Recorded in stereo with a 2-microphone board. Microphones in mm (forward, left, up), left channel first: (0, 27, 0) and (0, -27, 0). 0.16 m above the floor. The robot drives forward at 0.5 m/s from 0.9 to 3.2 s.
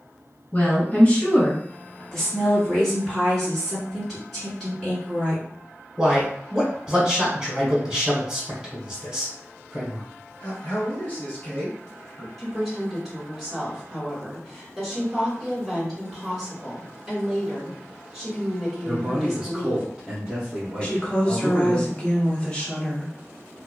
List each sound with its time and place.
0.5 s a woman speaking: 35° left (ahead or behind), 1.6 m; by 2.0 s 30° left (ahead or behind), 1.9 m
2.1 s a woman speaking: 10° left (ahead or behind), 1.5 m; by 5.5 s 5° left (ahead or behind), 1.8 m
6.0 s a man speaking: 15° right (ahead or behind), 1.1 m
10.4 s a man speaking: 35° left (ahead or behind), 1.3 m
12.4 s a woman speaking: 5° right (ahead or behind), 1.6 m
18.9 s a man speaking: 10° right (ahead or behind), 1.1 m
20.8 s a woman speaking: 20° left (ahead or behind), 1.2 m